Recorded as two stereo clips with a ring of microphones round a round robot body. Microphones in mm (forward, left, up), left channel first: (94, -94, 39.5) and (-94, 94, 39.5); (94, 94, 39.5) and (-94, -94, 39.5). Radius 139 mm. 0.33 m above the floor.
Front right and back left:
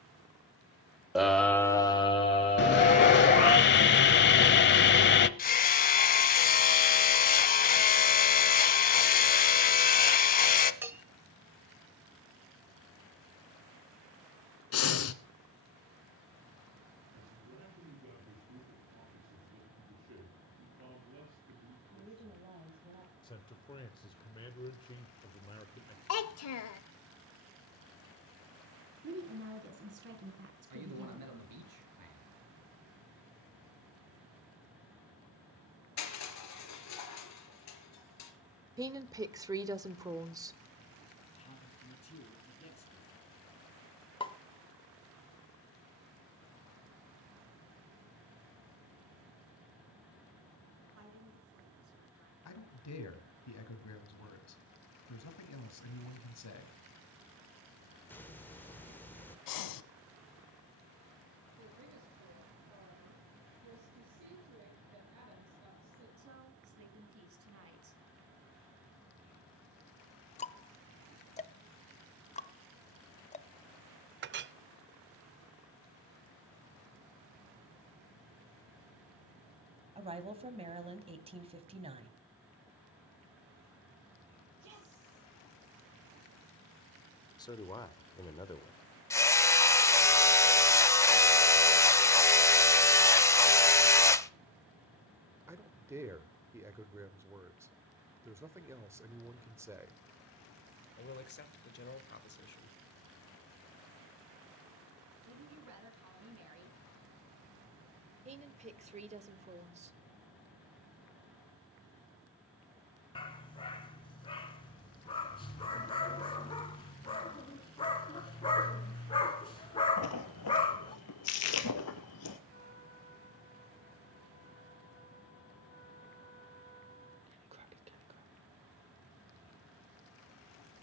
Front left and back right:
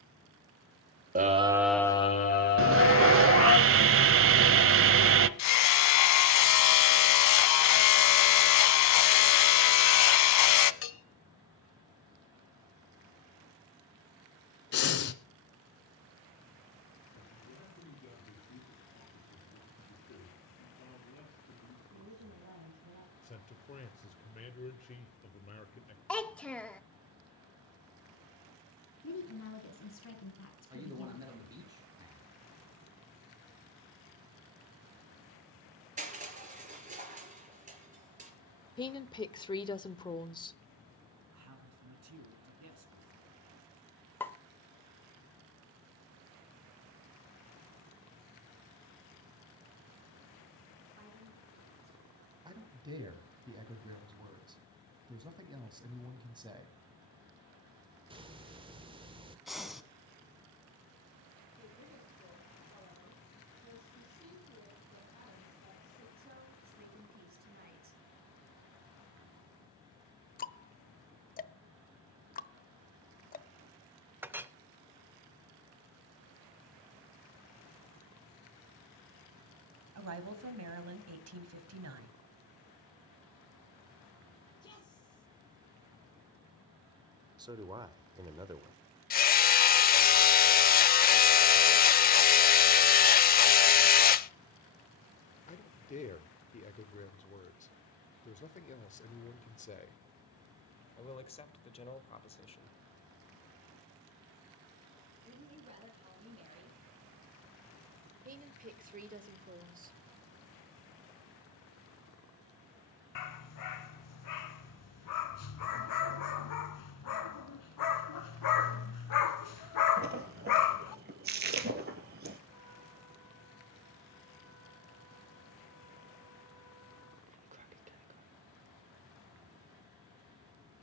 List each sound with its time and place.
1.1 s a scream: 140° right, 1.3 m; by 3.6 s 20° left, 2.5 m
2.6 s sawing: 95° right, 0.8 m
5.4 s hammering: 15° left, 0.8 m
10.8 s a bell: 55° left, 1.6 m
14.7 s breathing: 5° right, 1.3 m
17.1 s a man speaking: 95° left, 8.5 m
21.9 s a woman speaking: 155° right, 3 m
23.2 s a man speaking: 10° left, 1.3 m
26.1 s a child speaking: 40° right, 0.8 m
29.0 s a woman speaking: 85° left, 3.5 m
30.7 s a man speaking: 150° left, 6 m
36.0 s crushing: 70° right, 3 m
38.8 s a woman speaking: 85° left, 1.0 m
41.3 s a man speaking: 110° right, 4 m
44.2 s a pop: 20° right, 1.5 m
51.0 s a woman speaking: 170° left, 5.5 m
52.5 s a man speaking: 60° right, 2 m
58.1 s a hiss: 115° right, 1.1 m
59.5 s breathing: 45° right, 1.1 m
61.6 s a woman speaking: 115° left, 6 m
66.2 s a woman speaking: 170° left, 4 m
70.4 s ticking: 5° left, 0.9 m
74.2 s a clink: 145° left, 0.7 m
80.0 s a woman speaking: 155° right, 2 m
84.6 s a woman speaking: 120° left, 8 m
87.4 s a man speaking: 90° right, 1.0 m
89.1 s hammering: 25° left, 0.7 m
95.5 s a man speaking: 65° left, 1.0 m
101.0 s a man speaking: 15° right, 1.3 m
105.2 s a woman speaking: 155° left, 4 m
108.2 s a woman speaking: 175° right, 1.3 m
113.2 s a dog barking: 30° left, 1.0 m
120.0 s a splash: 80° right, 1.8 m
122.5 s a trumpet: 175° left, 4.5 m
127.3 s whispering: 175° right, 1.2 m